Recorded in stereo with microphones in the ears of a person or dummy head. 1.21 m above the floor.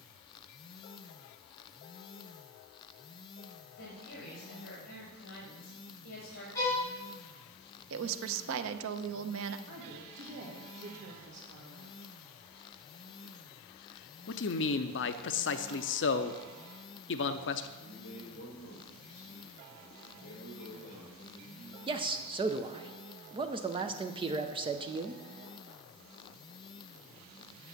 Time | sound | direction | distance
3.8 | a woman speaking | 65° left (ahead or behind) | 5.5 m
6.5 | a violin | 20° left (ahead or behind) | 3 m
7.9 | a woman speaking | 75° right (ahead or behind) | 0.7 m
9.7 | a woman speaking | 60° right (ahead or behind) | 1.8 m
14.3 | a man speaking | 55° left (ahead or behind) | 0.5 m
17.8 | a man speaking | 45° left (ahead or behind) | 5 m
21.9 | a man speaking | 25° right (ahead or behind) | 0.7 m